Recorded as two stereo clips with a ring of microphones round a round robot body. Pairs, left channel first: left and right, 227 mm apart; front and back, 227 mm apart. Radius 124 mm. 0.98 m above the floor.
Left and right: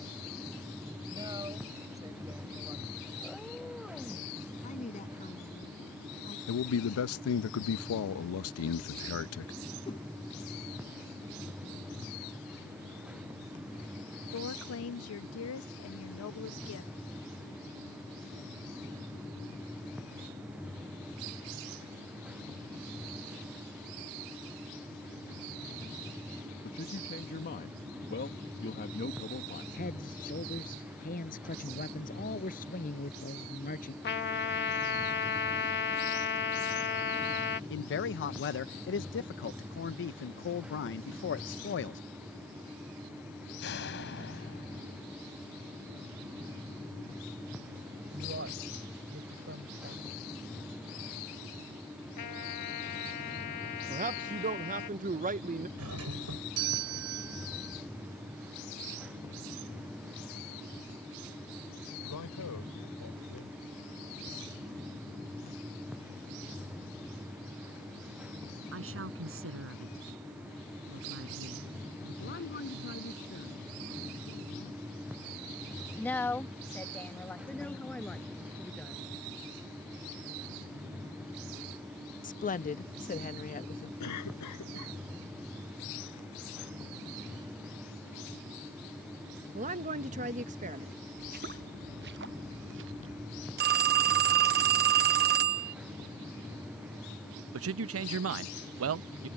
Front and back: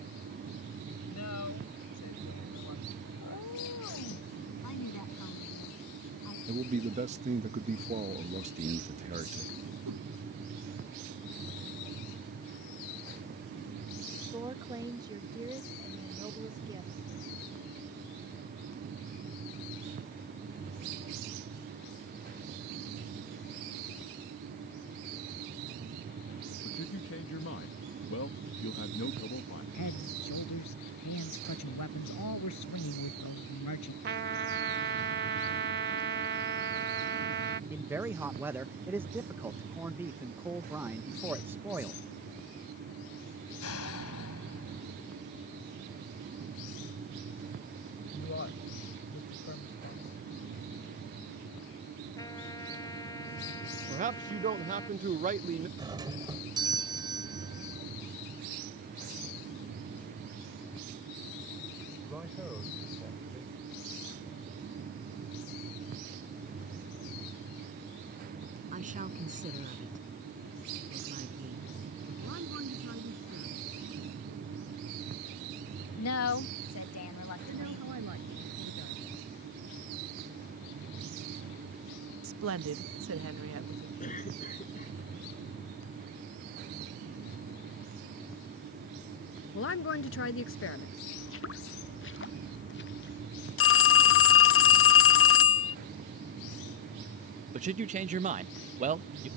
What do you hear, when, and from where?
1.1 s a woman speaking: 15° right; by 3.4 s 10° right
3.2 s a cat meowing: straight ahead
4.6 s a woman speaking: 25° left
6.5 s a man speaking: 115° left
9.8 s a whoosh: 160° left
14.3 s a woman speaking: 105° left
26.6 s a man speaking: 40° left
29.7 s a man speaking: 30° left
34.0 s a trumpet: 130° left
37.7 s a man speaking: 100° left
43.6 s a door slam: 40° left
48.1 s a man speaking: 35° right
52.2 s a trumpet: 80° left
53.9 s a man speaking: 135° right
55.8 s a doorbell: 105° right
62.0 s a man speaking: 95° left
68.7 s a woman speaking: 120° right
72.2 s a woman speaking: 130° left
76.0 s a woman speaking: 5° left
77.5 s a woman speaking: 175° left
82.2 s a woman speaking: 145° left
84.0 s a cough: 65° left
89.5 s a woman speaking: 30° right
91.2 s footsteps: 30° right; by 93.5 s 45° right
93.6 s a phone ringing: 35° right
97.5 s a man speaking: 120° right